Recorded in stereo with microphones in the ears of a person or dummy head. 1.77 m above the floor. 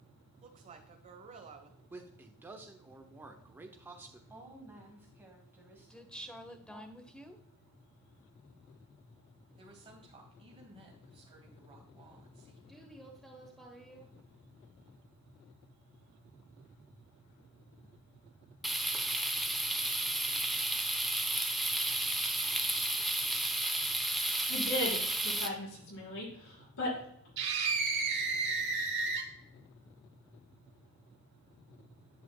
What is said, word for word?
Looks like a gorilla with a dozen or more great hospitals. All man's characteristics. Did Charlotte dine with you? There was some talk, even then, of skirting the rock wall and seeking. Do the old fellows bother you? He did, replied Missus Millie, but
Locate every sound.
0.4 s a woman speaking: 30° right (ahead or behind), 1.0 m
1.9 s a man speaking: 5° right (ahead or behind), 0.6 m
4.3 s a woman speaking: 5° right (ahead or behind), 1.4 m
5.8 s a woman speaking: 10° left (ahead or behind), 0.7 m
9.6 s a woman speaking: 20° right (ahead or behind), 2 m
12.7 s a woman speaking: 5° right (ahead or behind), 1.2 m
18.6 s frying: 5° right (ahead or behind), 0.5 m
24.5 s a woman speaking: 80° left, 4.5 m
27.4 s a scream: 65° right (ahead or behind), 2.5 m